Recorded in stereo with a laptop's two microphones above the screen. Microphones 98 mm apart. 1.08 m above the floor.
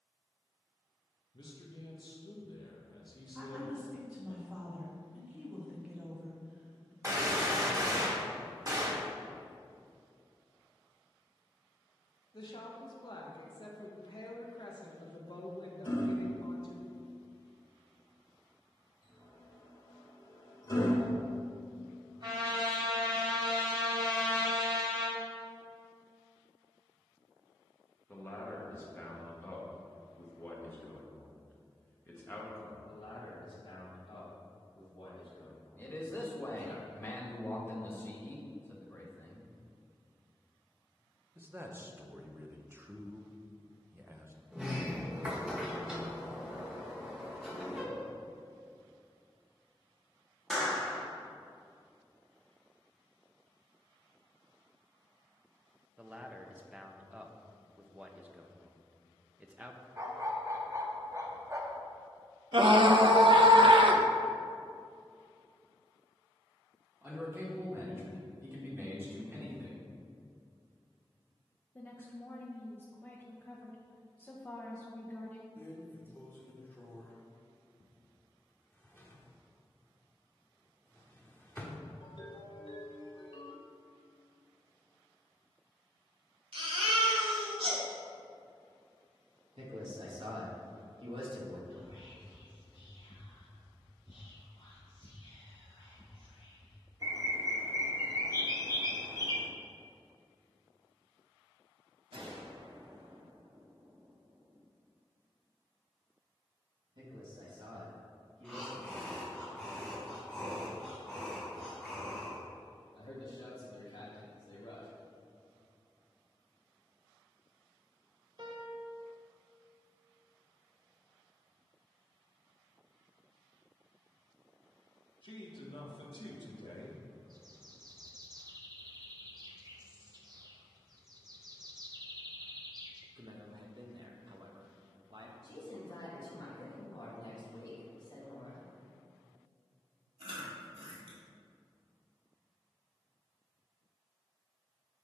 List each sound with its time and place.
1.3 s a man speaking: 50° left (ahead or behind), 1.2 m
3.4 s a woman speaking: 15° right (ahead or behind), 1.4 m
7.0 s a gunshot: 35° right (ahead or behind), 1.5 m
12.3 s a woman speaking: 50° left (ahead or behind), 0.9 m
15.8 s hammering: 40° left (ahead or behind), 1.0 m
22.2 s a trumpet: 50° right (ahead or behind), 1.6 m
28.1 s a man speaking: 20° left (ahead or behind), 1.2 m
32.9 s a man speaking: 65° left (ahead or behind), 3 m
35.8 s a man speaking: 20° left (ahead or behind), 1.6 m
41.4 s a man speaking: 20° right (ahead or behind), 0.5 m
44.5 s a sliding door: 5° right (ahead or behind), 1.1 m
50.5 s a clap: 5° left (ahead or behind), 1.4 m
56.0 s a man speaking: 15° right (ahead or behind), 0.9 m
60.0 s a dog barking: 30° right (ahead or behind), 0.6 m
62.5 s a scream: 60° right (ahead or behind), 0.8 m
67.0 s a man speaking: 25° right (ahead or behind), 1.4 m
71.8 s a woman speaking: 15° left (ahead or behind), 0.9 m
75.6 s a drawer: 20° left (ahead or behind), 0.8 m
82.0 s a ringtone: 65° left (ahead or behind), 1.8 m
86.5 s a baby crying: 70° right (ahead or behind), 1.5 m
89.6 s a man speaking: 60° right (ahead or behind), 1.7 m
91.7 s whispering: 65° left (ahead or behind), 2.5 m
97.0 s a bird: 40° right (ahead or behind), 1.1 m
102.1 s a gunshot: 60° right (ahead or behind), 1.0 m
107.0 s a man speaking: 55° right (ahead or behind), 2 m
108.4 s breathing: 10° left (ahead or behind), 2 m
113.0 s a man speaking: 70° left (ahead or behind), 1.3 m
118.4 s a piano: 50° right (ahead or behind), 1.0 m
125.2 s a man speaking: 60° left (ahead or behind), 1.0 m
127.3 s a bird: 40° right (ahead or behind), 0.7 m
133.2 s a man speaking: 50° right (ahead or behind), 0.8 m
135.4 s a woman speaking: 45° left (ahead or behind), 1.6 m
140.2 s chewing: 70° right (ahead or behind), 1.5 m